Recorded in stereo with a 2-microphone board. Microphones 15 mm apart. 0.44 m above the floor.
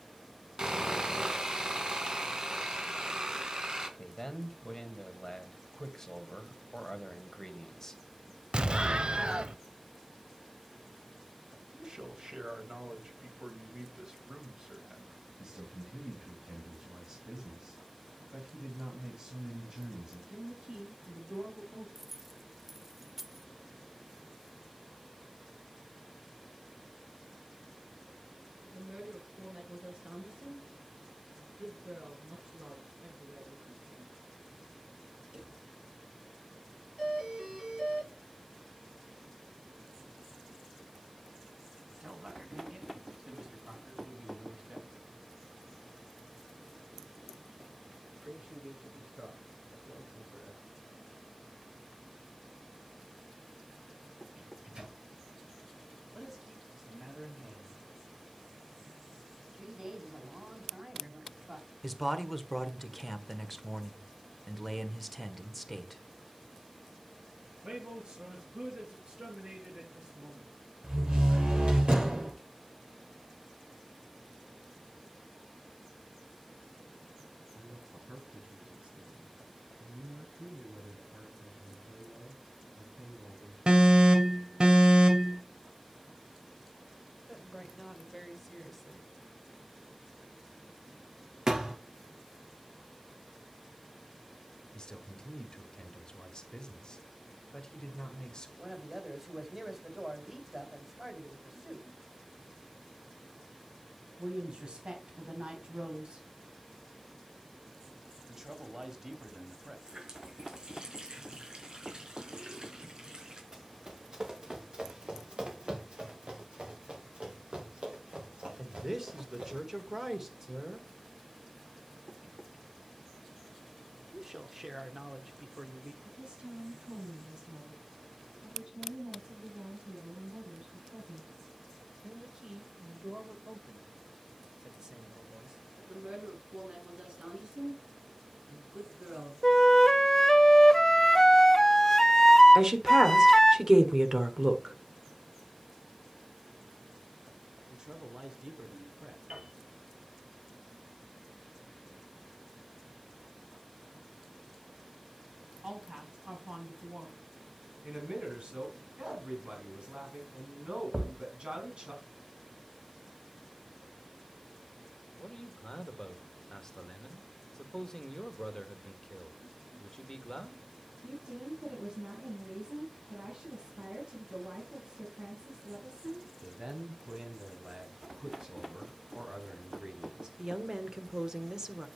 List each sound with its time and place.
0.6 s sawing: 55° right (ahead or behind), 2.5 m
4.0 s a man speaking: 30° left (ahead or behind), 1.8 m
8.5 s an explosion: 75° right (ahead or behind), 0.6 m
11.7 s a man speaking: 45° right (ahead or behind), 2.5 m
15.4 s a man speaking: 40° right (ahead or behind), 2.5 m
20.3 s a man speaking: 80° right, 8 m
21.9 s keys jangling: 5° right (ahead or behind), 0.9 m
28.6 s a woman speaking: 80° right, 7 m
35.3 s a drawer: 75° right (ahead or behind), 7 m
37.0 s a doorbell: 35° right (ahead or behind), 4.5 m
41.9 s a man speaking: 50° right (ahead or behind), 3.5 m
48.2 s a man speaking: 65° right (ahead or behind), 5 m
54.4 s a microwave: 60° right (ahead or behind), 5.5 m
56.1 s a man speaking: 15° right (ahead or behind), 4 m
59.5 s a woman speaking: 40° right (ahead or behind), 3.5 m
61.8 s a man speaking: 5° left (ahead or behind), 1.4 m
67.5 s a man speaking: 70° right (ahead or behind), 6.5 m
70.8 s a door slam: 85° right, 7 m
77.5 s a man speaking: 70° right (ahead or behind), 7.5 m
83.7 s an alarm: 60° right (ahead or behind), 2.0 m
87.3 s a woman speaking: 5° left (ahead or behind), 1.7 m
91.5 s a thud: 35° right (ahead or behind), 3 m
94.7 s a man speaking: 55° left (ahead or behind), 1.5 m
98.6 s a man speaking: 20° right (ahead or behind), 2.5 m
104.2 s a woman speaking: 70° right (ahead or behind), 2.5 m
108.3 s a man speaking: 20° right (ahead or behind), 2 m
109.9 s a running tap: 50° right (ahead or behind), 4 m
113.5 s running footsteps: 40° right (ahead or behind), 3.5 m; by 119.6 s 75° right (ahead or behind), 6.5 m
118.6 s a man speaking: 25° right (ahead or behind), 1.4 m
124.1 s a man speaking: 20° right (ahead or behind), 1.1 m
126.0 s a woman speaking: 70° right (ahead or behind), 5.5 m
132.0 s a man speaking: 40° right (ahead or behind), 1.8 m
135.8 s a woman speaking: 70° right (ahead or behind), 5 m
139.4 s a flute: 25° left (ahead or behind), 0.5 m
142.6 s a woman speaking: 30° right (ahead or behind), 1.6 m
147.7 s a man speaking: 40° right (ahead or behind), 1.3 m
149.3 s a piano: 80° right, 6.5 m
155.6 s a woman speaking: 60° right (ahead or behind), 3 m
157.8 s a man speaking: 65° right (ahead or behind), 4 m
160.9 s a thud: 15° left (ahead or behind), 0.7 m
165.2 s a man speaking: 35° left (ahead or behind), 1.4 m
171.0 s a woman speaking: 70° right (ahead or behind), 4 m
176.4 s a man speaking: 40° right (ahead or behind), 3.5 m
180.4 s a woman speaking: 35° right (ahead or behind), 1.3 m